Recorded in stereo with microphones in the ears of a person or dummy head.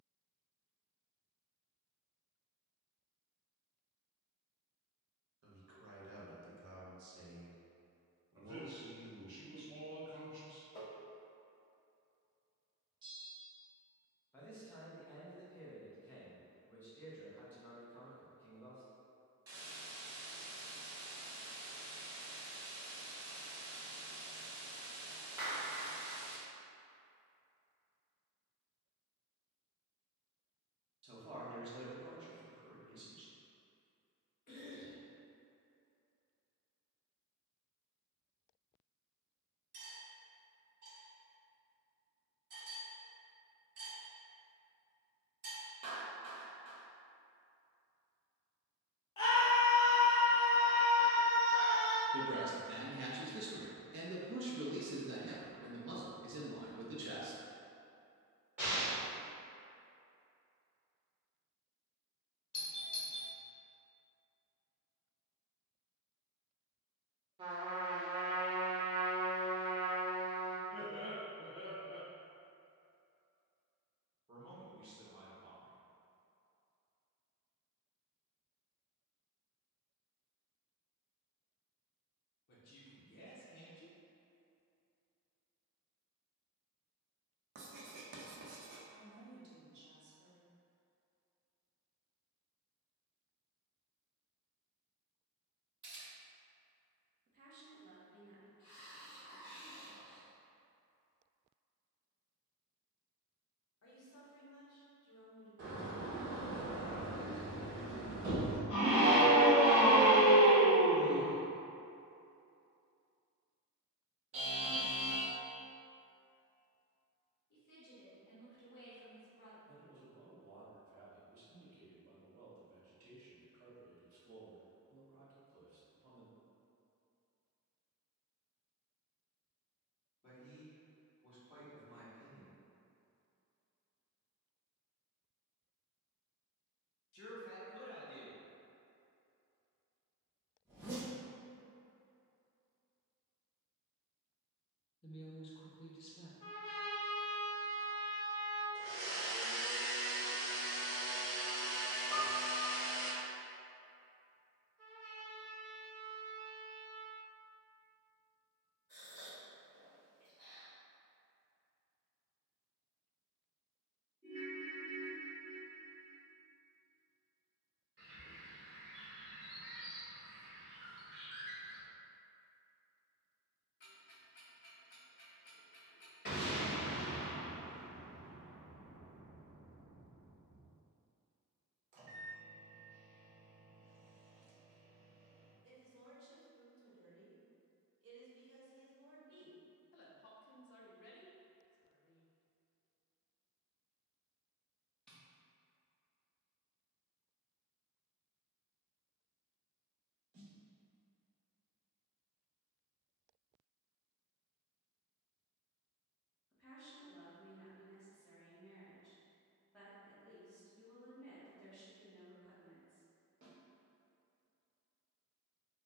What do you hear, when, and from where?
5.4 s a man speaking: 85° right, 1.1 m
8.3 s a man speaking: 20° right (ahead or behind), 1.0 m
10.8 s tapping: 30° left (ahead or behind), 1.6 m
13.0 s a bell: 25° right (ahead or behind), 0.6 m
14.3 s a man speaking: 10° left (ahead or behind), 0.6 m
19.5 s a hiss: 15° right (ahead or behind), 0.6 m
25.4 s a clap: 15° right (ahead or behind), 0.7 m
31.0 s a man speaking: 30° right (ahead or behind), 1.0 m
34.5 s a cough: 45° left (ahead or behind), 1.4 m
39.7 s cutlery clinking: 55° right (ahead or behind), 1.2 m
45.8 s a clap: 30° right (ahead or behind), 0.8 m
49.2 s a scream: 20° left (ahead or behind), 0.9 m
52.1 s a man speaking: 65° right (ahead or behind), 0.6 m
58.6 s an explosion: 10° right (ahead or behind), 1.3 m
62.5 s a doorbell: 20° left (ahead or behind), 0.8 m
67.4 s a trumpet: 25° right (ahead or behind), 0.8 m
70.7 s laughter: 80° left, 1.1 m
74.3 s a man speaking: 30° right (ahead or behind), 1.2 m
82.5 s a man speaking: 50° left (ahead or behind), 0.7 m
87.5 s writing: 55° right (ahead or behind), 0.6 m
88.9 s a woman speaking: 60° right (ahead or behind), 1.2 m
95.8 s a camera shutter: 30° right (ahead or behind), 1.8 m
97.3 s a woman speaking: 45° right (ahead or behind), 0.9 m
98.6 s a hiss: 35° left (ahead or behind), 1.4 m
103.8 s a woman speaking: 70° left (ahead or behind), 1.0 m
105.6 s a door slam: 55° right (ahead or behind), 1.1 m
108.7 s a scream: 70° left (ahead or behind), 1.2 m
114.3 s a buzzer: 35° right (ahead or behind), 0.8 m
117.5 s a woman speaking: 55° left (ahead or behind), 1.3 m
119.7 s a man speaking: 45° right (ahead or behind), 1.5 m
130.2 s a man speaking: 30° left (ahead or behind), 1.5 m
137.1 s a man speaking: 65° left (ahead or behind), 1.2 m
140.7 s a zipper: 10° right (ahead or behind), 1.3 m
145.0 s a woman speaking: 30° left (ahead or behind), 0.7 m
146.4 s a trumpet: 35° left (ahead or behind), 0.9 m
148.7 s a blender: 10° right (ahead or behind), 1.1 m
152.1 s a piano: 55° right (ahead or behind), 1.1 m
154.8 s a trumpet: 65° right (ahead or behind), 1.4 m
158.9 s a gasp: 15° right (ahead or behind), 1.4 m
164.2 s a ringtone: 5° right (ahead or behind), 1.3 m
168.0 s a bird: 60° right (ahead or behind), 1.4 m
173.8 s ticking: 45° left (ahead or behind), 1.0 m
176.2 s an explosion: 50° left (ahead or behind), 1.7 m
181.9 s a microwave: 45° right (ahead or behind), 0.7 m
185.6 s a woman speaking: 65° right (ahead or behind), 1.4 m
189.9 s a woman speaking: 55° left (ahead or behind), 0.5 m
195.1 s tapping: centre (ahead or behind), 0.8 m
200.3 s a snare drum: 40° right (ahead or behind), 0.9 m
206.5 s a woman speaking: 5° left (ahead or behind), 0.9 m
213.4 s a snare drum: 70° right (ahead or behind), 1.3 m